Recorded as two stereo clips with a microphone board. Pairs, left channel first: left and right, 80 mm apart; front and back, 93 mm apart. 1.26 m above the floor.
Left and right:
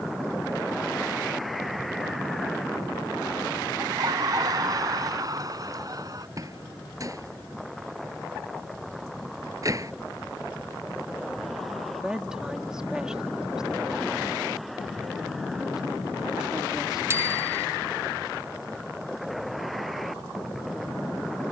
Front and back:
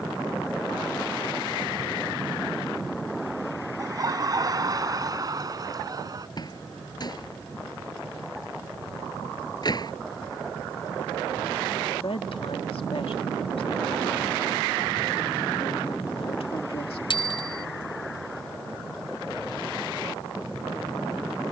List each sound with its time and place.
3.8 s laughter: 130° right; by 6.3 s 135° right
6.4 s a door slam: 45° right
11.9 s a woman speaking: 10° right
17.1 s a bicycle bell: 35° right